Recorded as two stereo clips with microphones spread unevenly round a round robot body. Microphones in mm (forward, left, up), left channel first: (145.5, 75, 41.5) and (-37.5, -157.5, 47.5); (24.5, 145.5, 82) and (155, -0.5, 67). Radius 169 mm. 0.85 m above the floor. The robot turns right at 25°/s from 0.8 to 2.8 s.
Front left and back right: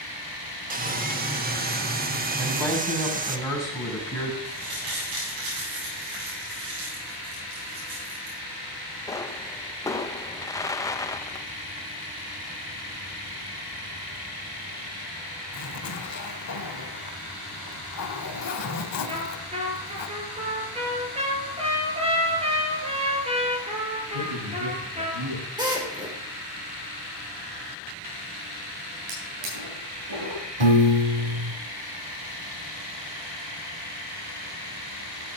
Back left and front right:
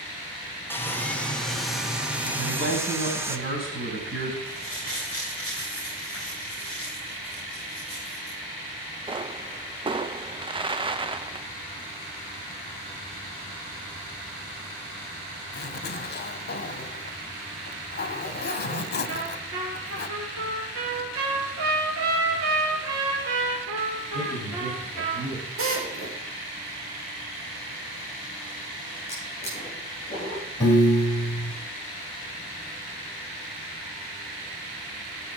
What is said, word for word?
And glancing up at the nurse who had appeared Mm-hmm.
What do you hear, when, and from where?
0.7 s sawing: 150° right, 0.9 m; by 3.4 s 100° right, 0.9 m
2.4 s a man speaking: 40° right, 6 m; by 4.3 s 30° right, 6 m
4.5 s crumpling: 120° right, 8 m
9.1 s a pop: 20° right, 0.7 m
15.5 s a zipper: 100° left, 0.9 m
19.1 s a trumpet: 55° right, 3.5 m
24.1 s a man speaking: 125° right, 8.5 m
25.6 s a drill: 50° right, 4 m
29.1 s a drawer: 155° right, 9 m
30.6 s a piano: 160° right, 1.9 m